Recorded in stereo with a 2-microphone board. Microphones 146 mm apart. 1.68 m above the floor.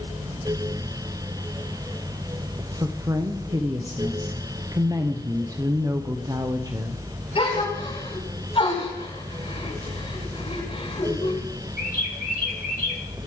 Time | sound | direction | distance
2.8 | a woman speaking | 25° right (ahead or behind) | 0.8 m
7.3 | a gasp | 40° left (ahead or behind) | 7 m
11.8 | a bird | 75° left (ahead or behind) | 3 m